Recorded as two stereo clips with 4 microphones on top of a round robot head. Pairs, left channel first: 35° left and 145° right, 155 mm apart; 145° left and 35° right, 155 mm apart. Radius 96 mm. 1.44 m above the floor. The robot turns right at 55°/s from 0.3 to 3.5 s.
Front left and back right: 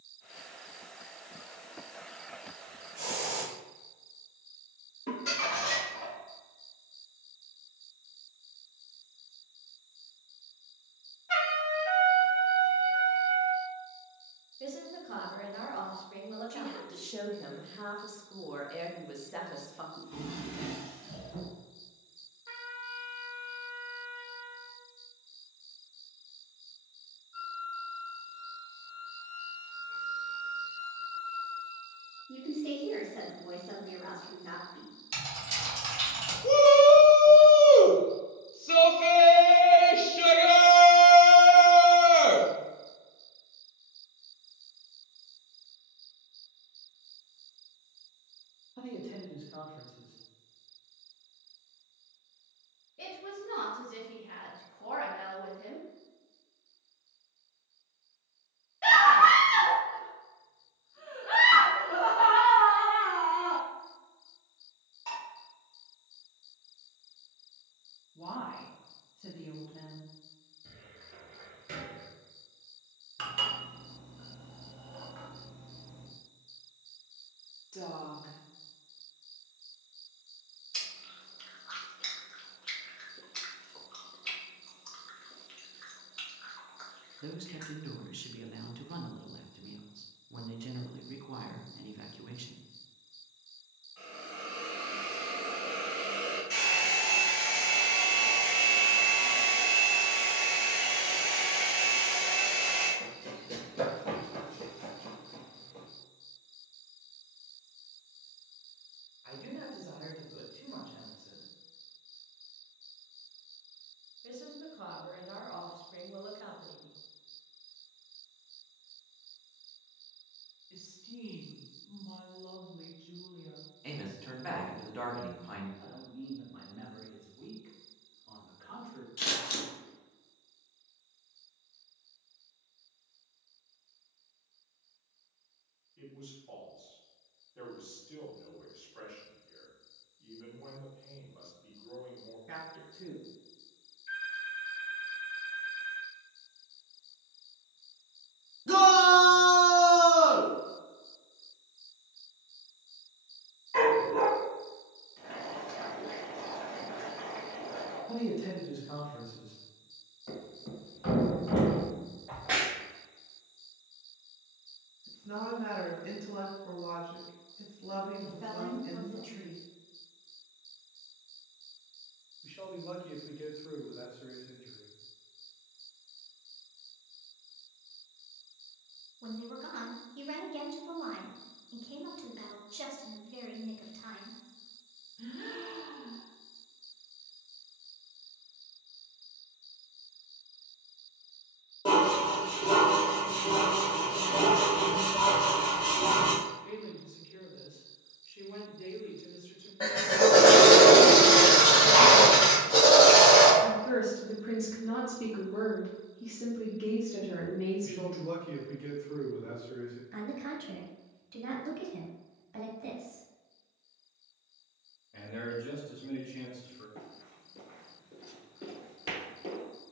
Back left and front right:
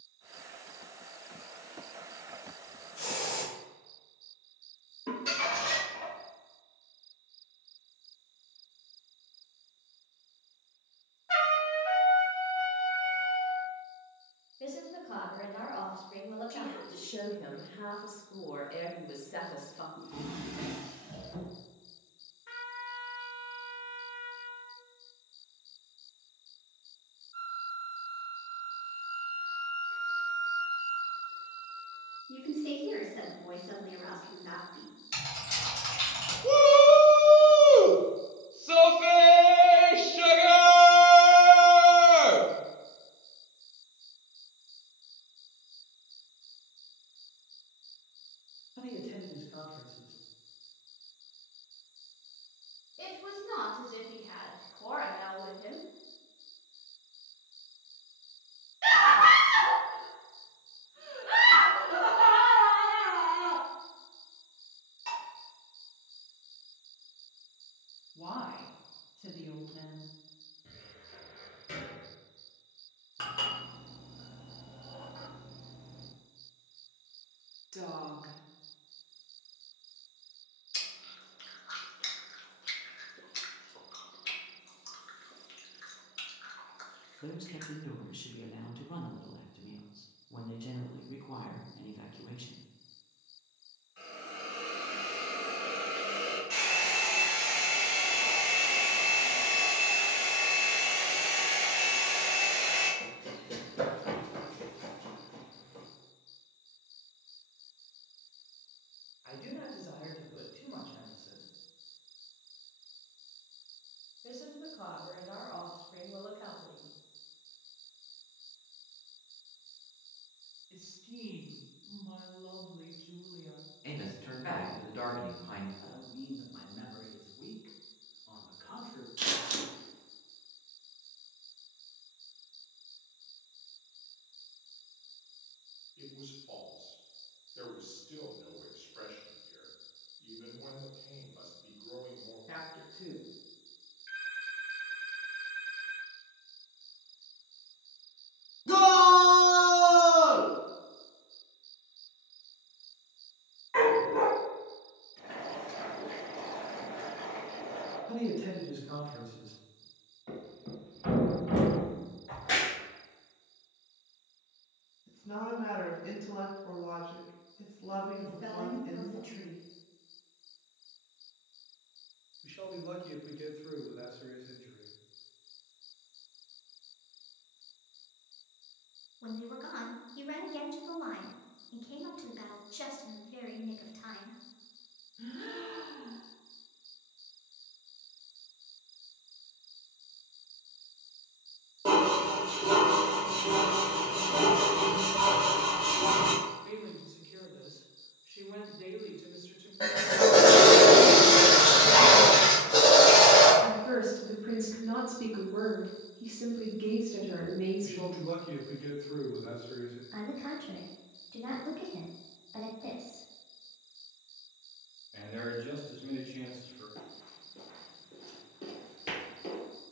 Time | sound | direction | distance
3.0 | a hiss | 150° left | 1.2 m
5.1 | crumpling | 30° left | 1.4 m
11.3 | a trumpet | 75° left | 1.2 m
14.6 | a woman speaking | 175° right | 0.8 m
16.5 | a woman speaking | 125° left | 0.6 m
19.9 | a drawer | 45° left | 1.7 m
22.5 | a trumpet | 145° left | 0.6 m
27.3 | a flute | 50° right | 0.8 m
32.3 | a woman speaking | 130° left | 0.9 m
35.1 | typing on a keyboard | 165° left | 1.1 m
36.4 | a shout | 45° left | 0.6 m
48.8 | a man speaking | 100° left | 0.7 m
53.0 | a woman speaking | 75° left | 0.7 m
58.8 | a scream | 45° right | 0.9 m
65.1 | dishes clattering | 25° right | 0.9 m
68.2 | a woman speaking | 100° left | 1.0 m
70.7 | a cupboard door | straight behind | 0.6 m
73.2 | dishes clattering | 150° right | 0.7 m
77.7 | a woman speaking | 25° right | 0.5 m
80.7 | chewing | 120° left | 0.6 m
87.2 | a man speaking | 155° right | 0.5 m
94.0 | a hiss | 135° left | 1.5 m
96.5 | a hair dryer | 55° left | 1.2 m
103.0 | running footsteps | 160° right | 1.9 m
109.2 | a man speaking | 175° right | 1.2 m
114.2 | a woman speaking | 145° right | 0.7 m
120.7 | a woman speaking | 5° left | 1.0 m
123.8 | a man speaking | 125° left | 0.9 m
125.8 | a man speaking | 165° left | 1.1 m
129.2 | scissors | 5° left | 0.5 m
136.0 | a man speaking | 130° left | 1.3 m
142.5 | a man speaking | 160° right | 1.2 m
144.1 | a phone ringing | 35° left | 0.8 m
148.7 | a shout | 160° right | 1.4 m
153.7 | a dog barking | 60° left | 1.1 m
155.2 | boiling | 125° left | 1.7 m
158.1 | a man speaking | 35° right | 1.0 m
160.3 | a thud | 10° left | 1.5 m
162.3 | a crack | 135° left | 0.8 m
165.1 | a woman speaking | 165° right | 1.3 m
168.2 | a woman speaking | 135° left | 1.6 m
172.4 | a man speaking | 45° right | 0.7 m
179.2 | a woman speaking | 165° left | 0.7 m
185.2 | a gasp | straight behind | 1.5 m
191.8 | dishes clattering | straight ahead | 0.6 m
196.6 | a woman speaking | 5° right | 0.8 m
199.8 | a drill | 90° left | 0.7 m
203.6 | a woman speaking | 10° right | 0.7 m
207.8 | a man speaking | 145° left | 1.3 m
210.1 | a woman speaking | 110° right | 0.6 m
215.1 | a man speaking | 10° left | 0.9 m
216.9 | running footsteps | 5° right | 1.4 m